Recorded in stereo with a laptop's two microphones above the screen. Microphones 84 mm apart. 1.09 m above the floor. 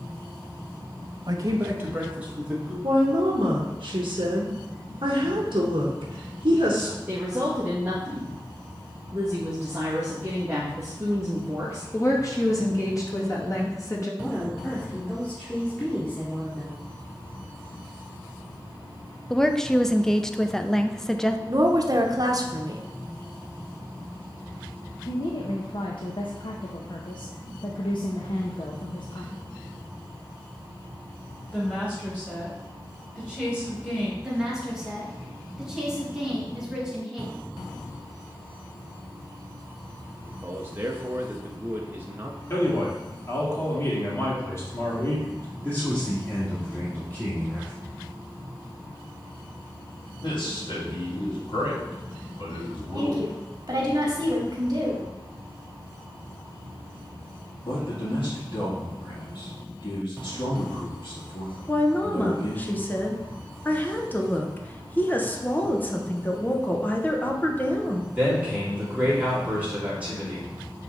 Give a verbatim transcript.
I came back to breakfast with him. Why, Mama, she said, I had to look. He has... They resulted in nothing. Lizzie was desirous of getting back the spoons and forks. The work she was engaged with at length suggested... What on earth can those trees be, said one of them. The work she was engaged with at length suggested... Nor was there a class for me. He immediately applied to the best practical purpose by producing the handbill of his pocket. The master said, the chase of game. The master said, the chase of game is rich in hate. It follows therefore that the wood is not... Anyway, I'll call a meeting at my place tomorrow evening. This was the end of the Vandal King. This said he was great, but it was low. Thank you, but I do not see what you can do. But the domestic dog, perhaps, gives stronger proofs of forth. Why, Mama, she said, I had to look. He has swallowed something that won't go either up or down. Then came the great outburst of activity.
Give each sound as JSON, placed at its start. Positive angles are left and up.
{"t": 1.3, "sound": "a man speaking", "side_deg": -50, "distance_m": 0.8}
{"t": 2.8, "sound": "a woman speaking", "side_deg": -65, "distance_m": 1.0}
{"t": 7.1, "sound": "a woman speaking", "side_deg": -15, "distance_m": 1.7}
{"t": 11.9, "sound": "a woman speaking", "side_deg": 40, "distance_m": 2.0}
{"t": 14.2, "sound": "a woman speaking", "side_deg": 15, "distance_m": 3.5}
{"t": 19.3, "sound": "a woman speaking", "side_deg": 5, "distance_m": 0.5}
{"t": 21.5, "sound": "a woman speaking", "side_deg": -45, "distance_m": 0.8}
{"t": 25.1, "sound": "a woman speaking", "side_deg": 70, "distance_m": 0.8}
{"t": 31.5, "sound": "a woman speaking", "side_deg": 20, "distance_m": 2.5}
{"t": 34.2, "sound": "a woman speaking", "side_deg": -5, "distance_m": 1.7}
{"t": 40.3, "sound": "a man speaking", "side_deg": -25, "distance_m": 0.7}
{"t": 42.5, "sound": "a man speaking", "side_deg": 35, "distance_m": 1.8}
{"t": 45.6, "sound": "a man speaking", "side_deg": 20, "distance_m": 1.6}
{"t": 50.2, "sound": "a man speaking", "side_deg": 75, "distance_m": 2.5}
{"t": 52.9, "sound": "a woman speaking", "side_deg": -50, "distance_m": 2.0}
{"t": 57.6, "sound": "a man speaking", "side_deg": 65, "distance_m": 2.5}
{"t": 61.7, "sound": "a woman speaking", "side_deg": 20, "distance_m": 0.8}
{"t": 68.1, "sound": "a man speaking", "side_deg": -15, "distance_m": 2.5}